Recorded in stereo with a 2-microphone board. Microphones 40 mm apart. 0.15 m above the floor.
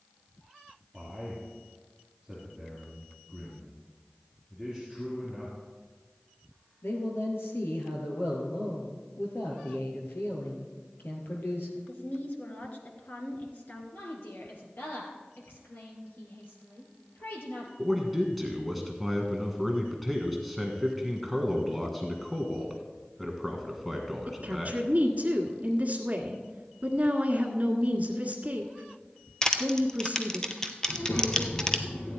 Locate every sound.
0.9 s a man speaking: 20° left (ahead or behind), 3 m
6.8 s a man speaking: 70° left (ahead or behind), 2.5 m
11.9 s a woman speaking: 45° left (ahead or behind), 1.8 m
13.9 s a woman speaking: 70° left (ahead or behind), 3 m
17.8 s a man speaking: centre (ahead or behind), 1.2 m
24.3 s a woman speaking: 45° right (ahead or behind), 1.6 m
29.4 s crushing: 20° left (ahead or behind), 0.9 m
30.9 s a child speaking: 65° left (ahead or behind), 2.5 m